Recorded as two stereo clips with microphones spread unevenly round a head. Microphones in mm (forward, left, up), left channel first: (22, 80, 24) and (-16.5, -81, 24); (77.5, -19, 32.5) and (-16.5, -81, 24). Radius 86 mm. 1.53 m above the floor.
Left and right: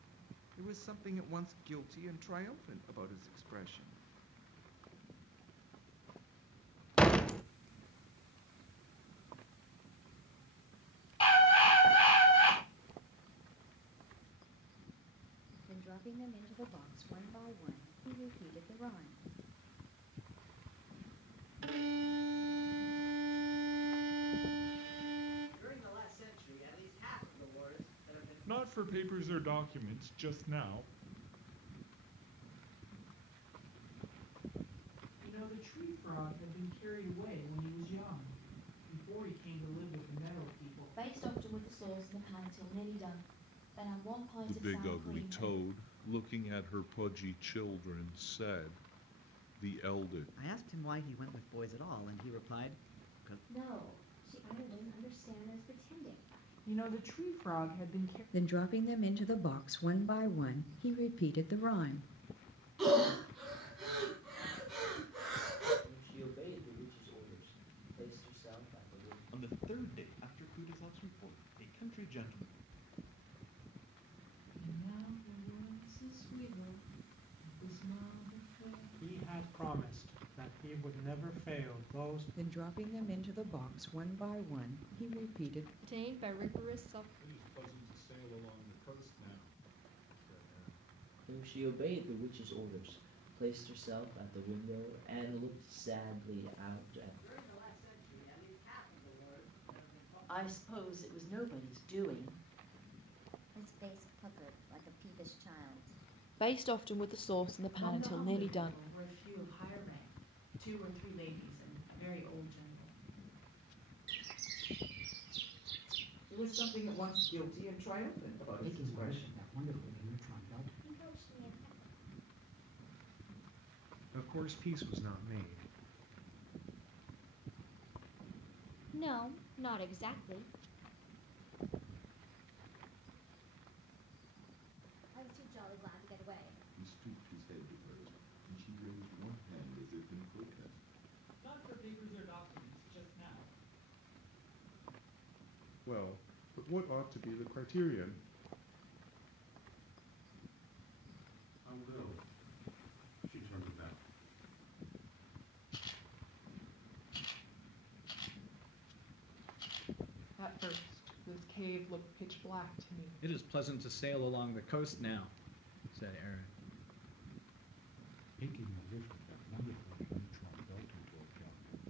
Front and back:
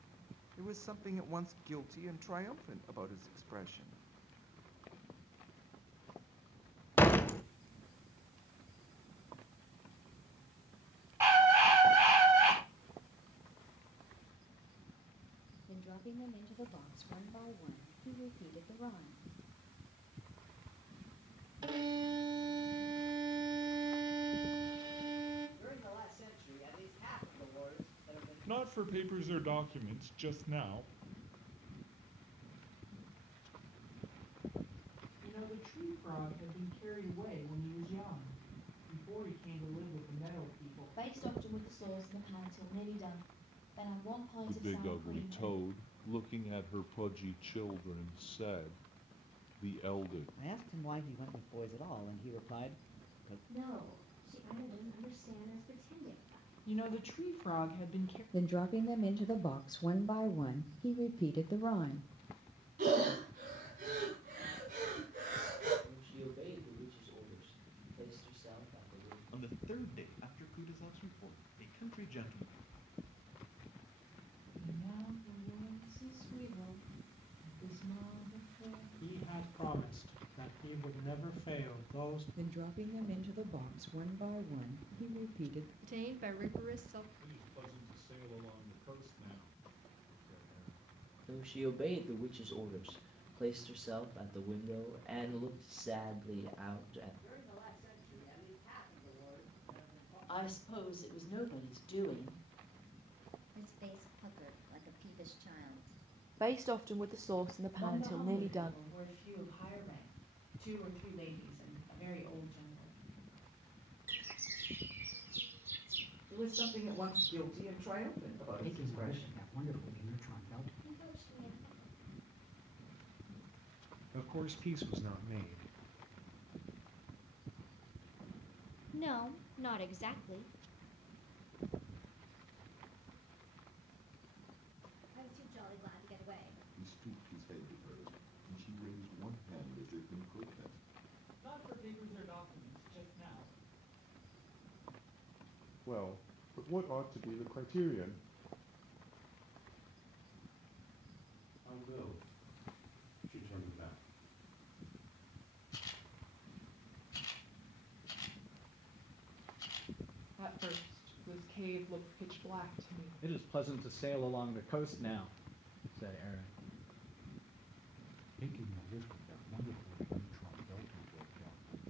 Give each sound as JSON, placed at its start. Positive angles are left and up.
{"t": 0.6, "sound": "a woman speaking", "azimuth_deg": -80, "distance_m": 1.0}
{"t": 7.0, "sound": "a door slam", "azimuth_deg": 0, "distance_m": 0.5}
{"t": 11.2, "sound": "a scream", "azimuth_deg": 135, "distance_m": 6.0}
{"t": 15.7, "sound": "a woman speaking", "azimuth_deg": -10, "distance_m": 2.5}
{"t": 21.6, "sound": "a violin", "azimuth_deg": -95, "distance_m": 1.7}
{"t": 25.6, "sound": "a man speaking", "azimuth_deg": 90, "distance_m": 7.5}
{"t": 28.5, "sound": "a man speaking", "azimuth_deg": -130, "distance_m": 1.2}
{"t": 35.2, "sound": "a woman speaking", "azimuth_deg": 110, "distance_m": 4.0}
{"t": 41.0, "sound": "a woman speaking", "azimuth_deg": -5, "distance_m": 4.0}
{"t": 44.5, "sound": "a man speaking", "azimuth_deg": 80, "distance_m": 0.5}
{"t": 50.4, "sound": "a man speaking", "azimuth_deg": 90, "distance_m": 0.9}
{"t": 53.5, "sound": "a woman speaking", "azimuth_deg": 160, "distance_m": 3.5}
{"t": 56.7, "sound": "a woman speaking", "azimuth_deg": 0, "distance_m": 1.4}
{"t": 58.3, "sound": "a woman speaking", "azimuth_deg": 100, "distance_m": 1.0}
{"t": 62.8, "sound": "breathing", "azimuth_deg": 165, "distance_m": 4.5}
{"t": 65.8, "sound": "a man speaking", "azimuth_deg": 155, "distance_m": 6.0}
{"t": 69.3, "sound": "a man speaking", "azimuth_deg": 25, "distance_m": 2.0}
{"t": 72.7, "sound": "chewing", "azimuth_deg": -140, "distance_m": 2.0}
{"t": 74.6, "sound": "a woman speaking", "azimuth_deg": 110, "distance_m": 5.5}
{"t": 79.0, "sound": "a man speaking", "azimuth_deg": -10, "distance_m": 3.5}
{"t": 82.4, "sound": "a woman speaking", "azimuth_deg": 165, "distance_m": 1.0}
{"t": 85.8, "sound": "a woman speaking", "azimuth_deg": -165, "distance_m": 1.2}
{"t": 87.2, "sound": "a man speaking", "azimuth_deg": 145, "distance_m": 4.5}
{"t": 91.3, "sound": "a man speaking", "azimuth_deg": -65, "distance_m": 2.0}
{"t": 97.2, "sound": "a man speaking", "azimuth_deg": 105, "distance_m": 4.5}
{"t": 100.3, "sound": "a woman speaking", "azimuth_deg": -10, "distance_m": 3.0}
{"t": 103.5, "sound": "a woman speaking", "azimuth_deg": 180, "distance_m": 2.0}
{"t": 106.4, "sound": "a woman speaking", "azimuth_deg": 135, "distance_m": 0.7}
{"t": 107.7, "sound": "a woman speaking", "azimuth_deg": 90, "distance_m": 7.5}
{"t": 114.1, "sound": "a bird", "azimuth_deg": -75, "distance_m": 0.9}
{"t": 116.3, "sound": "a woman speaking", "azimuth_deg": 130, "distance_m": 5.0}
{"t": 118.6, "sound": "a man speaking", "azimuth_deg": -35, "distance_m": 3.0}
{"t": 120.8, "sound": "a woman speaking", "azimuth_deg": 30, "distance_m": 5.0}
{"t": 124.1, "sound": "a man speaking", "azimuth_deg": -125, "distance_m": 0.9}
{"t": 128.9, "sound": "a woman speaking", "azimuth_deg": 20, "distance_m": 1.0}
{"t": 135.1, "sound": "a woman speaking", "azimuth_deg": -175, "distance_m": 4.0}
{"t": 136.8, "sound": "a man speaking", "azimuth_deg": -80, "distance_m": 2.5}
{"t": 141.4, "sound": "a man speaking", "azimuth_deg": 125, "distance_m": 6.0}
{"t": 145.9, "sound": "a man speaking", "azimuth_deg": 105, "distance_m": 0.9}
{"t": 151.7, "sound": "a man speaking", "azimuth_deg": 75, "distance_m": 4.0}
{"t": 155.7, "sound": "a camera shutter", "azimuth_deg": 30, "distance_m": 1.5}
{"t": 160.4, "sound": "a woman speaking", "azimuth_deg": 145, "distance_m": 2.0}
{"t": 163.2, "sound": "a man speaking", "azimuth_deg": 110, "distance_m": 1.1}
{"t": 168.4, "sound": "a man speaking", "azimuth_deg": 125, "distance_m": 1.3}